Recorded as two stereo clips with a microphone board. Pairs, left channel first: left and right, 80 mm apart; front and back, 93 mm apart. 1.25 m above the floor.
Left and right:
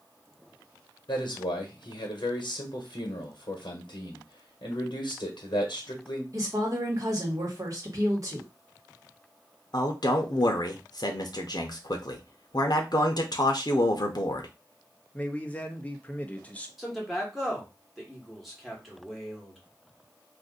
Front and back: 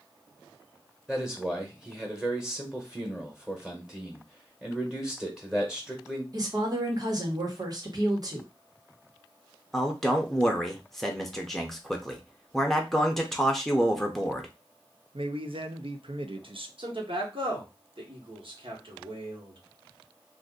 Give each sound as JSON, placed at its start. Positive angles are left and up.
{"t": 1.1, "sound": "a man speaking", "azimuth_deg": 95, "distance_m": 0.9}
{"t": 6.3, "sound": "a woman speaking", "azimuth_deg": -135, "distance_m": 1.3}
{"t": 9.7, "sound": "a man speaking", "azimuth_deg": 85, "distance_m": 0.6}
{"t": 15.1, "sound": "a man speaking", "azimuth_deg": 160, "distance_m": 0.6}
{"t": 16.8, "sound": "a man speaking", "azimuth_deg": 180, "distance_m": 1.4}